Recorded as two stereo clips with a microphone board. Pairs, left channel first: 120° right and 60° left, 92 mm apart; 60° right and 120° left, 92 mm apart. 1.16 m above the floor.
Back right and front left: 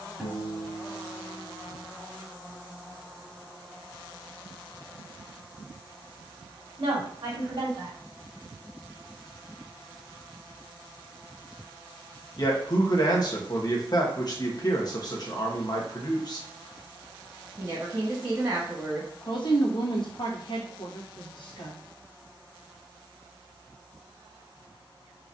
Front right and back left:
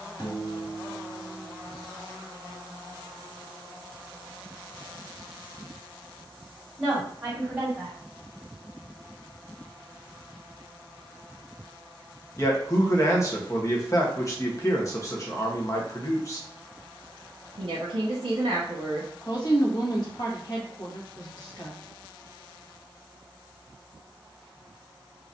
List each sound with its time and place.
0.2 s a piano: 25° right, 1.2 m
6.8 s a woman speaking: 45° left, 2.0 m
12.4 s a man speaking: 105° right, 0.9 m
17.6 s a woman speaking: 115° left, 1.4 m
19.2 s a woman speaking: 100° right, 1.2 m